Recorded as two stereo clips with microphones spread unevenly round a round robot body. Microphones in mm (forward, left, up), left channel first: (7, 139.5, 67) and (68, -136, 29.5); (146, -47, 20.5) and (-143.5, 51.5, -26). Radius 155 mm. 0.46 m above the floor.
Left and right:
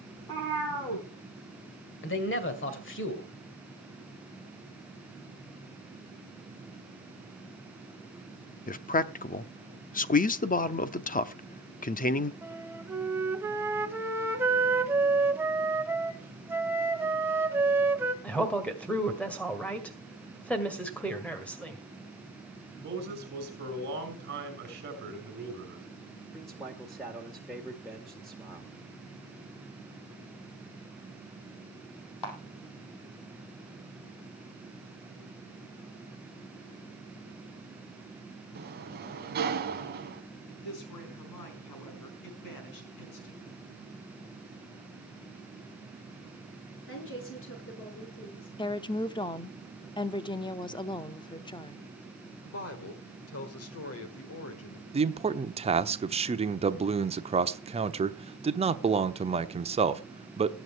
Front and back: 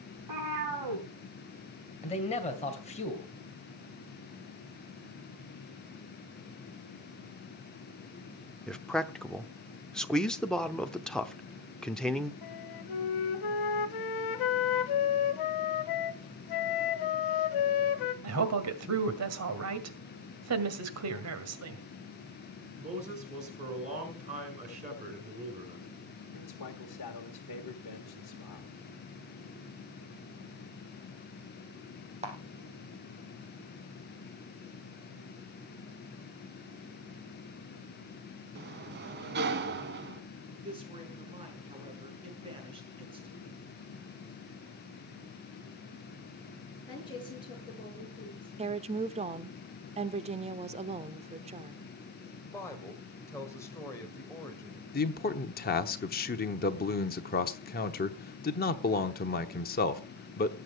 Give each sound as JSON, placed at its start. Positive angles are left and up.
{"t": 0.1, "sound": "a cat meowing", "azimuth_deg": 180, "distance_m": 7.0}
{"t": 2.0, "sound": "a man speaking", "azimuth_deg": 55, "distance_m": 2.5}
{"t": 8.7, "sound": "a man speaking", "azimuth_deg": 90, "distance_m": 0.7}
{"t": 12.4, "sound": "a flute", "azimuth_deg": 5, "distance_m": 1.2}
{"t": 18.2, "sound": "a woman speaking", "azimuth_deg": -170, "distance_m": 1.9}
{"t": 22.8, "sound": "a man speaking", "azimuth_deg": -130, "distance_m": 5.0}
{"t": 26.3, "sound": "a man speaking", "azimuth_deg": 5, "distance_m": 2.0}
{"t": 32.2, "sound": "a camera shutter", "azimuth_deg": 90, "distance_m": 3.5}
{"t": 38.5, "sound": "a sliding door", "azimuth_deg": -140, "distance_m": 1.0}
{"t": 40.5, "sound": "a man speaking", "azimuth_deg": 90, "distance_m": 5.5}
{"t": 46.9, "sound": "a woman speaking", "azimuth_deg": 55, "distance_m": 7.5}
{"t": 48.6, "sound": "a woman speaking", "azimuth_deg": 175, "distance_m": 0.7}
{"t": 52.5, "sound": "a woman speaking", "azimuth_deg": 65, "distance_m": 1.9}
{"t": 54.9, "sound": "a man speaking", "azimuth_deg": -65, "distance_m": 1.0}